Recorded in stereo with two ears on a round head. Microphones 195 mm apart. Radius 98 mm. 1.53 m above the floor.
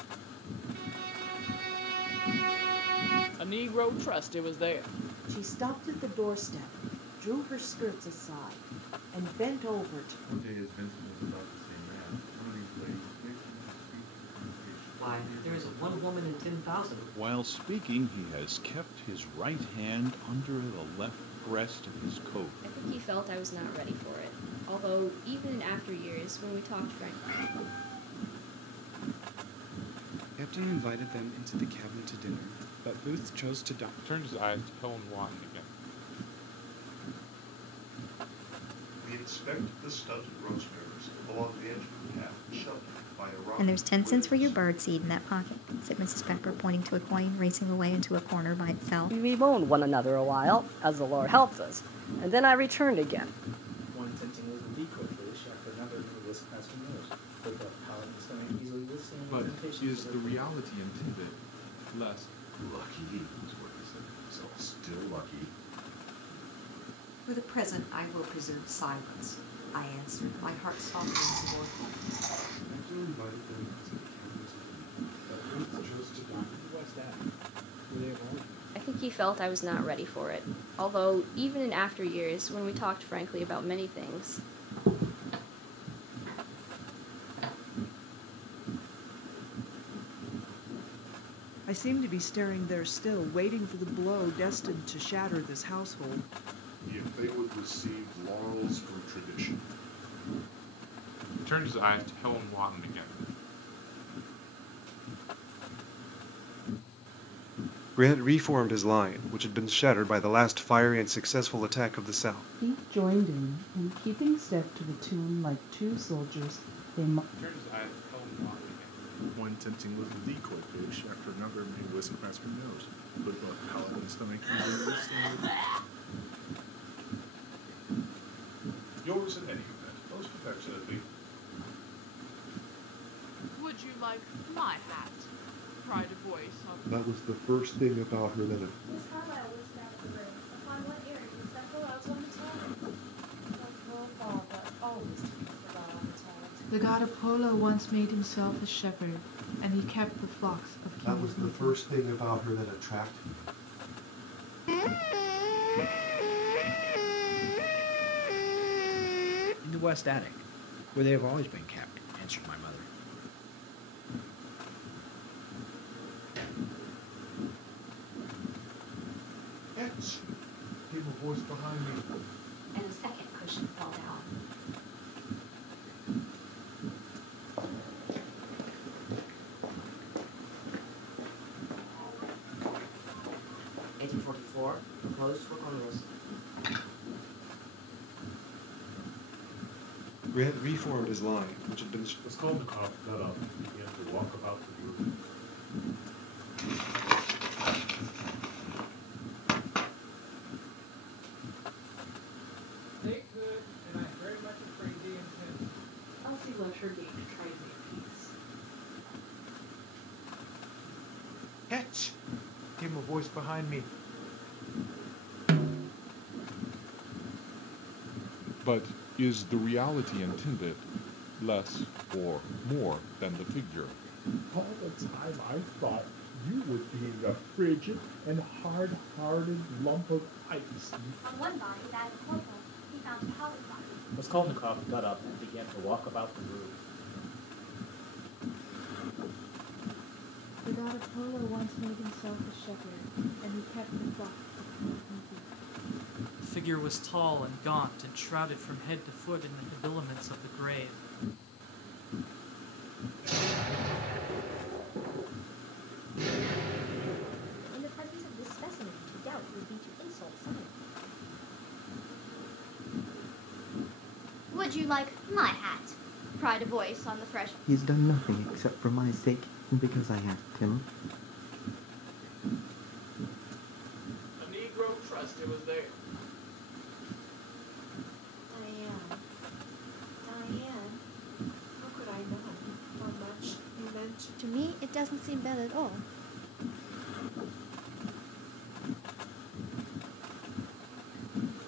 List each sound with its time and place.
0.8 s a violin: 45° right (ahead or behind), 0.8 m
3.4 s a woman speaking: 25° left (ahead or behind), 0.6 m
5.3 s a woman speaking: 15° right (ahead or behind), 2.5 m
10.3 s a man speaking: 60° right (ahead or behind), 8 m
15.0 s a man speaking: 90° right, 2.5 m
17.1 s a man speaking: 25° right (ahead or behind), 0.7 m
22.6 s a woman speaking: 35° right (ahead or behind), 1.5 m
27.2 s a cat meowing: 20° left (ahead or behind), 1.6 m
30.4 s a man speaking: 50° right (ahead or behind), 0.7 m
34.0 s a man speaking: 25° left (ahead or behind), 0.5 m
39.0 s a man speaking: 35° right (ahead or behind), 7.5 m
43.6 s a woman speaking: 60° left (ahead or behind), 0.7 m
49.1 s a man speaking: 10° right (ahead or behind), 0.6 m
53.9 s a man speaking: 25° right (ahead or behind), 7 m
59.3 s a man speaking: 70° left (ahead or behind), 1.6 m
62.6 s a man speaking: 55° right (ahead or behind), 8 m
67.3 s a woman speaking: 80° left, 2.5 m
70.7 s chewing: 55° right (ahead or behind), 5 m
72.7 s a man speaking: 45° right (ahead or behind), 5 m
76.5 s a man speaking: 35° right (ahead or behind), 1.6 m
78.8 s a woman speaking: 5° right (ahead or behind), 1.0 m
84.7 s a crack: 55° right (ahead or behind), 1.3 m
91.7 s a woman speaking: 50° left (ahead or behind), 0.8 m
96.9 s a man speaking: 50° right (ahead or behind), 3.5 m
101.4 s a man speaking: 80° left, 1.9 m
108.0 s a man speaking: centre (ahead or behind), 0.6 m
112.6 s a woman speaking: 15° right (ahead or behind), 1.1 m
117.3 s a man speaking: 40° left (ahead or behind), 2.5 m
119.4 s a man speaking: 65° right (ahead or behind), 1.0 m
124.4 s a cough: 20° right (ahead or behind), 2 m
129.0 s a man speaking: 30° right (ahead or behind), 5.5 m
133.6 s a woman speaking: 70° left (ahead or behind), 1.0 m
136.9 s a man speaking: 35° right (ahead or behind), 0.9 m
138.9 s a woman speaking: 25° right (ahead or behind), 4 m
141.7 s a woman speaking: 30° right (ahead or behind), 7 m
146.7 s a woman speaking: 75° left (ahead or behind), 1.2 m
151.0 s a man speaking: 30° right (ahead or behind), 7.5 m
154.7 s a squeak: 35° left (ahead or behind), 0.5 m
159.6 s a man speaking: 55° left (ahead or behind), 0.9 m
166.3 s a thud: 45° right (ahead or behind), 4.5 m
169.8 s a man speaking: 25° right (ahead or behind), 7 m
172.7 s a woman speaking: 40° right (ahead or behind), 7 m
177.6 s footsteps: 15° right (ahead or behind), 2.5 m; by 183.9 s 50° right (ahead or behind), 7 m
184.0 s a man speaking: 65° right (ahead or behind), 5 m
186.6 s cutlery clinking: 70° left (ahead or behind), 3 m
190.3 s a man speaking: 35° left (ahead or behind), 1.8 m
192.2 s a man speaking: 45° right (ahead or behind), 4 m
196.6 s tapping: 5° left (ahead or behind), 2.5 m
203.0 s a woman speaking: 55° right (ahead or behind), 6.5 m
206.2 s a woman speaking: 50° right (ahead or behind), 4.5 m
211.7 s a man speaking: 5° left (ahead or behind), 1.9 m
215.5 s a snare drum: 40° right (ahead or behind), 0.6 m
218.6 s a man speaking: 30° left (ahead or behind), 0.5 m
224.5 s a man speaking: 40° right (ahead or behind), 1.1 m
231.2 s a woman speaking: 50° right (ahead or behind), 7.5 m
234.2 s a man speaking: 25° left (ahead or behind), 2.5 m
240.7 s a woman speaking: 15° left (ahead or behind), 2 m
246.4 s a man speaking: 75° left (ahead or behind), 1.3 m
253.2 s an explosion: 45° right (ahead or behind), 4.5 m
257.6 s a woman speaking: 15° left (ahead or behind), 2 m
264.5 s a woman speaking: centre (ahead or behind), 2 m
267.7 s a man speaking: 60° left (ahead or behind), 0.6 m
274.4 s a woman speaking: 50° right (ahead or behind), 6 m
278.5 s a woman speaking: 30° right (ahead or behind), 6.5 m
284.4 s a woman speaking: 35° right (ahead or behind), 0.6 m